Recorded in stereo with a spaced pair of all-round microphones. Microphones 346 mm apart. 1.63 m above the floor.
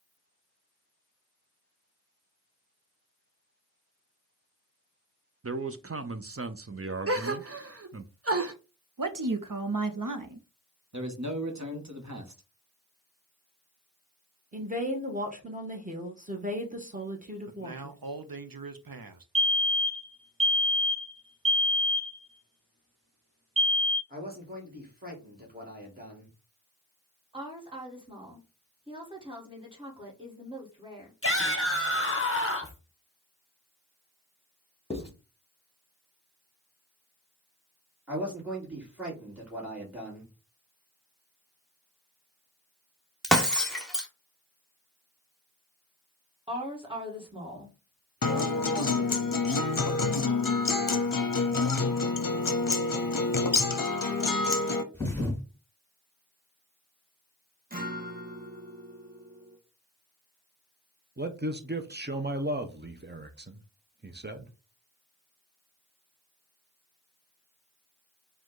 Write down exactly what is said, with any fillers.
There was common sense in the argument. What do you call my line? There is no return to the past. In vain the watchman on the hill surveyed the solitude of water. Now all danger is past. I wasn't going to be frightened at what I had done. Ours are the small. He also tells me the chocolate is the most rare. Get off! I wasn't going to be frightened at what I had done. Ours are the small. Let this gift show my love, Leif Erikson, he said.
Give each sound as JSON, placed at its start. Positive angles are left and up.
{"t": 5.4, "sound": "a man speaking", "side_deg": -40, "distance_m": 0.5}
{"t": 7.1, "sound": "a gasp", "side_deg": -40, "distance_m": 0.6}
{"t": 9.0, "sound": "a woman speaking", "side_deg": -65, "distance_m": 0.7}
{"t": 10.9, "sound": "a man speaking", "side_deg": -50, "distance_m": 1.1}
{"t": 14.5, "sound": "a woman speaking", "side_deg": -20, "distance_m": 1.2}
{"t": 17.5, "sound": "a man speaking", "side_deg": -80, "distance_m": 0.6}
{"t": 19.4, "sound": "a fire alarm", "side_deg": -40, "distance_m": 0.9}
{"t": 24.1, "sound": "a man speaking", "side_deg": -25, "distance_m": 1.6}
{"t": 27.3, "sound": "a woman speaking", "side_deg": -15, "distance_m": 1.8}
{"t": 31.2, "sound": "a shout", "side_deg": 40, "distance_m": 1.0}
{"t": 34.9, "sound": "writing", "side_deg": 15, "distance_m": 1.7}
{"t": 38.1, "sound": "a man speaking", "side_deg": -5, "distance_m": 2.0}
{"t": 43.2, "sound": "breaking glass", "side_deg": 0, "distance_m": 1.2}
{"t": 46.5, "sound": "a woman speaking", "side_deg": -15, "distance_m": 1.9}
{"t": 48.2, "sound": "a guitar", "side_deg": 70, "distance_m": 0.6}
{"t": 54.9, "sound": "a thud", "side_deg": 5, "distance_m": 2.0}
{"t": 57.7, "sound": "a guitar", "side_deg": -25, "distance_m": 0.9}
{"t": 61.2, "sound": "a man speaking", "side_deg": -30, "distance_m": 0.6}